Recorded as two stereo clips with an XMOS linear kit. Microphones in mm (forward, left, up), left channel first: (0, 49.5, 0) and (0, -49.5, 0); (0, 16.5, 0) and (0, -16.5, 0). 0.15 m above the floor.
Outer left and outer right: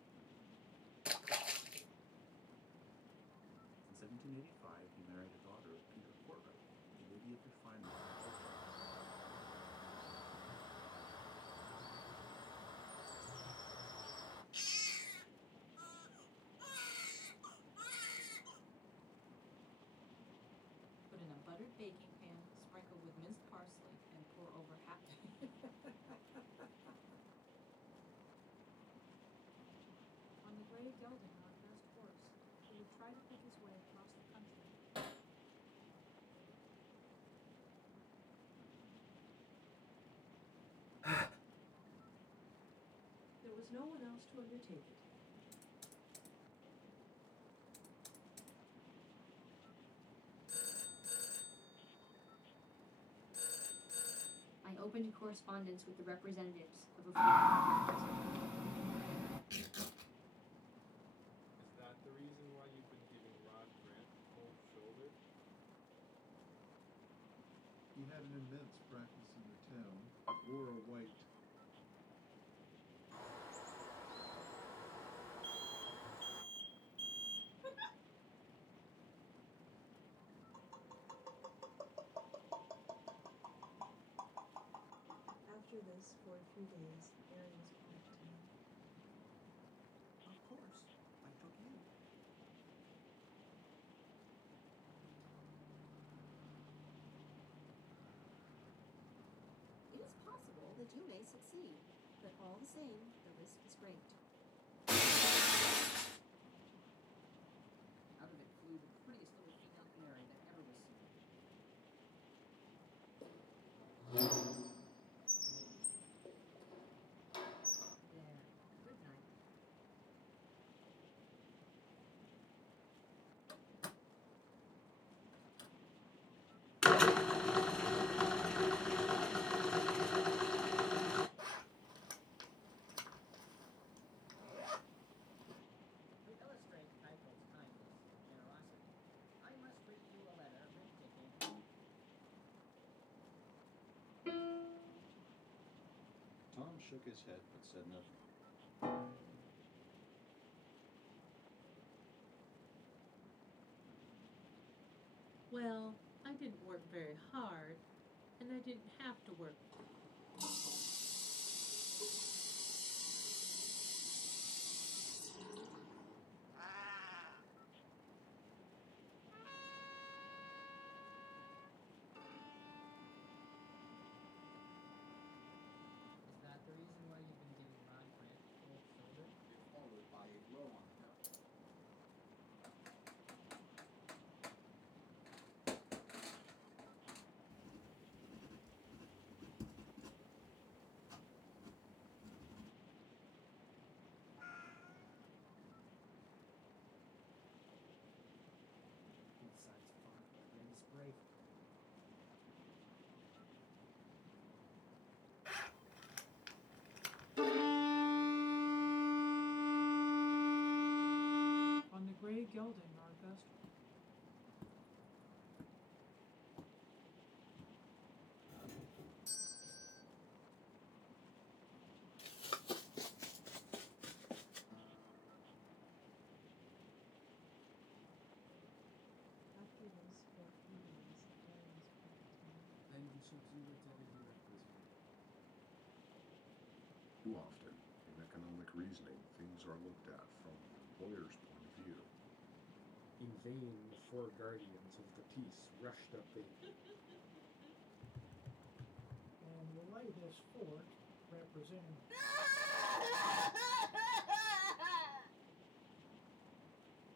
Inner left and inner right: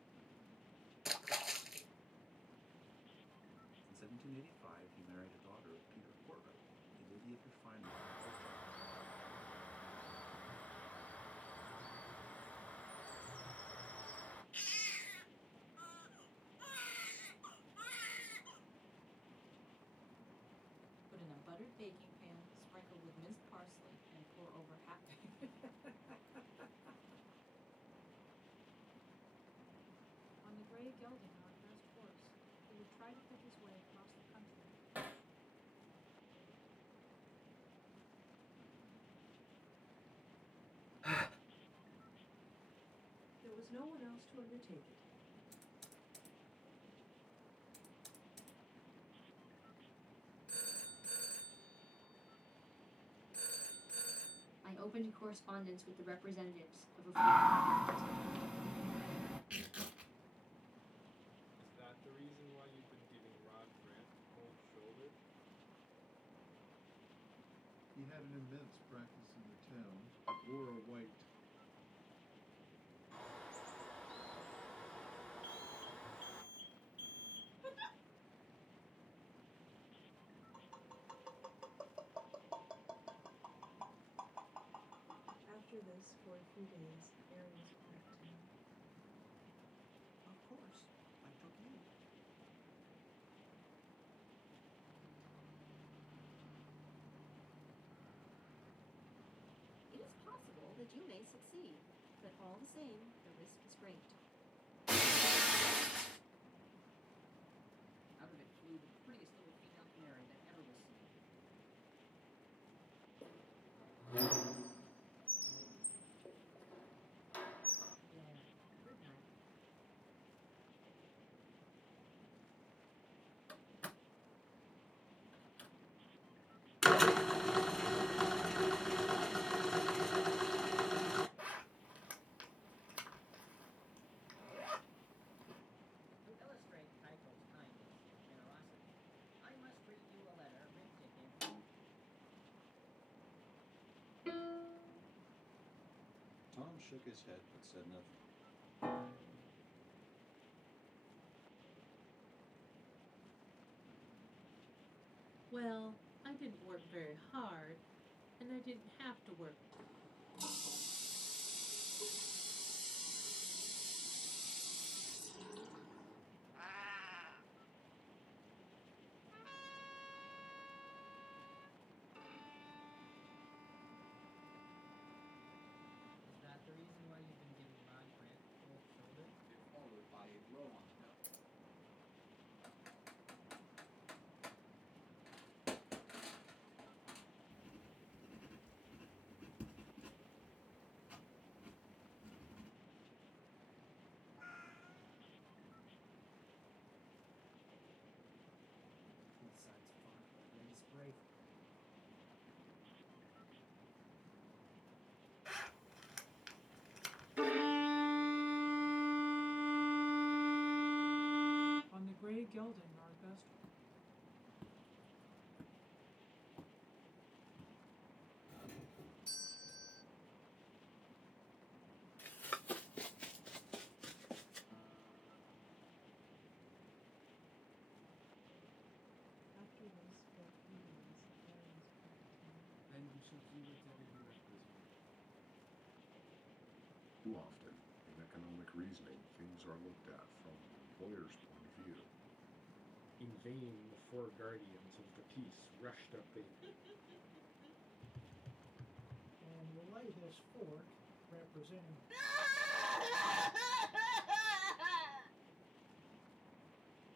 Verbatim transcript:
In seventeen eighty-five, he married a daughter of Peter Corbett, a lady of refinement and culture. Put in a buttered baking pan, sprinkle with minced parsley, and pour over half. On the gray gelding on best horse, he would try to pick his way across the country. There was no one else to undertake it. I opened correspondence with the representatives of a few Is that the reason why you've been giving Rod Grant a cold shoulder? He had an immense practice in the town, wore a white. After this, for a few days, Aaron was brought to him. Of course, I took you. It is possible that you may succeed, but all the same, the risk is great. Out of it flew the prettiest little female canary that ever was seen. Tom shook his head but said nothing. Well, I didn't work very hard, and I didn't have to work. The reason why you've been giving Rod Grant a cold shoulder is followed by a blow on the nose. Besides fun, and he's brave. Gelding, our best. After this, for a few days, Aaron's then you should do it every Too often, in economic reasoning, things are looked at from the employer's point of view. In vain, the four guardians of the peace rushed up in. And the lightest fort, representing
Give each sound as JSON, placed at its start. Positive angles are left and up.
{"t": 1.1, "sound": "a splash", "side_deg": -10, "distance_m": 0.5}
{"t": 3.8, "sound": "a man speaking", "side_deg": -20, "distance_m": 1.3}
{"t": 7.8, "sound": "a bird", "side_deg": 50, "distance_m": 0.7}
{"t": 14.5, "sound": "a baby crying", "side_deg": 50, "distance_m": 0.9}
{"t": 21.1, "sound": "a woman speaking", "side_deg": 5, "distance_m": 1.6}
{"t": 25.1, "sound": "a giggle", "side_deg": 45, "distance_m": 1.6}
{"t": 30.4, "sound": "a woman speaking", "side_deg": 30, "distance_m": 1.2}
{"t": 35.0, "sound": "hammering", "side_deg": -60, "distance_m": 1.2}
{"t": 41.0, "sound": "a gasp", "side_deg": 25, "distance_m": 0.6}
{"t": 43.4, "sound": "a woman speaking", "side_deg": -5, "distance_m": 2.0}
{"t": 45.5, "sound": "typing on a keyboard", "side_deg": 5, "distance_m": 1.5}
{"t": 50.5, "sound": "a phone ringing", "side_deg": 40, "distance_m": 1.9}
{"t": 54.6, "sound": "a woman speaking", "side_deg": -15, "distance_m": 1.3}
{"t": 57.1, "sound": "a scream", "side_deg": -15, "distance_m": 1.0}
{"t": 59.5, "sound": "tearing paper", "side_deg": -35, "distance_m": 1.5}
{"t": 61.6, "sound": "a man speaking", "side_deg": 20, "distance_m": 2.0}
{"t": 68.0, "sound": "a man speaking", "side_deg": -25, "distance_m": 1.1}
{"t": 70.3, "sound": "a piano", "side_deg": 20, "distance_m": 1.0}
{"t": 73.1, "sound": "a bird", "side_deg": 30, "distance_m": 1.6}
{"t": 75.4, "sound": "an alarm", "side_deg": -55, "distance_m": 1.9}
{"t": 77.6, "sound": "a giggle", "side_deg": 25, "distance_m": 1.9}
{"t": 80.5, "sound": "tapping", "side_deg": -30, "distance_m": 0.8}
{"t": 85.5, "sound": "a woman speaking", "side_deg": -25, "distance_m": 1.8}
{"t": 90.3, "sound": "a man speaking", "side_deg": -25, "distance_m": 1.2}
{"t": 94.8, "sound": "a microwave", "side_deg": -25, "distance_m": 1.5}
{"t": 99.9, "sound": "a woman speaking", "side_deg": 35, "distance_m": 1.4}
{"t": 104.9, "sound": "breaking glass", "side_deg": 0, "distance_m": 1.5}
{"t": 108.2, "sound": "a man speaking", "side_deg": -20, "distance_m": 1.6}
{"t": 113.2, "sound": "a squeak", "side_deg": 60, "distance_m": 0.6}
{"t": 118.1, "sound": "a woman speaking", "side_deg": 0, "distance_m": 1.4}
{"t": 123.5, "sound": "a door slam", "side_deg": 45, "distance_m": 1.2}
{"t": 126.8, "sound": "a drill", "side_deg": 10, "distance_m": 0.6}
{"t": 131.4, "sound": "a zipper", "side_deg": -45, "distance_m": 1.4}
{"t": 136.2, "sound": "a man speaking", "side_deg": -25, "distance_m": 2.0}
{"t": 141.4, "sound": "a snare drum", "side_deg": 20, "distance_m": 2.5}
{"t": 144.3, "sound": "a piano", "side_deg": -25, "distance_m": 1.7}
{"t": 146.5, "sound": "a man speaking", "side_deg": 15, "distance_m": 2.5}
{"t": 148.8, "sound": "a piano", "side_deg": 50, "distance_m": 2.5}
{"t": 155.5, "sound": "a woman speaking", "side_deg": 5, "distance_m": 1.5}
{"t": 159.7, "sound": "a running tap", "side_deg": 10, "distance_m": 3.0}
{"t": 166.5, "sound": "a cat meowing", "side_deg": -35, "distance_m": 0.6}
{"t": 169.3, "sound": "a trumpet", "side_deg": -20, "distance_m": 0.8}
{"t": 172.1, "sound": "a violin", "side_deg": -25, "distance_m": 0.8}
{"t": 176.3, "sound": "a man speaking", "side_deg": -35, "distance_m": 1.8}
{"t": 179.5, "sound": "a man speaking", "side_deg": 40, "distance_m": 2.5}
{"t": 181.2, "sound": "scissors", "side_deg": 60, "distance_m": 0.9}
{"t": 182.6, "sound": "typing on a keyboard", "side_deg": 0, "distance_m": 1.5}
{"t": 187.5, "sound": "writing", "side_deg": -35, "distance_m": 1.6}
{"t": 194.4, "sound": "a cat meowing", "side_deg": 5, "distance_m": 0.6}
{"t": 199.4, "sound": "a man speaking", "side_deg": -10, "distance_m": 1.2}
{"t": 205.4, "sound": "a zipper", "side_deg": -10, "distance_m": 1.4}
{"t": 207.4, "sound": "a violin", "side_deg": -50, "distance_m": 1.0}
{"t": 211.9, "sound": "a woman speaking", "side_deg": 15, "distance_m": 1.2}
{"t": 213.6, "sound": "footsteps", "side_deg": -60, "distance_m": 1.0}
{"t": 218.5, "sound": "a doorbell", "side_deg": 30, "distance_m": 3.0}
{"t": 222.2, "sound": "running footsteps", "side_deg": 80, "distance_m": 0.9}
{"t": 224.7, "sound": "a guitar", "side_deg": 35, "distance_m": 2.0}
{"t": 229.5, "sound": "a woman speaking", "side_deg": 40, "distance_m": 2.5}
{"t": 232.9, "sound": "a man speaking", "side_deg": 45, "distance_m": 1.5}
{"t": 237.2, "sound": "a man speaking", "side_deg": 0, "distance_m": 1.5}
{"t": 243.2, "sound": "a man speaking", "side_deg": 45, "distance_m": 1.8}
{"t": 246.6, "sound": "laughter", "side_deg": -5, "distance_m": 2.5}
{"t": 248.0, "sound": "tapping", "side_deg": 25, "distance_m": 0.6}
{"t": 249.4, "sound": "a man speaking", "side_deg": 20, "distance_m": 1.4}
{"t": 252.1, "sound": "crying", "side_deg": -25, "distance_m": 0.7}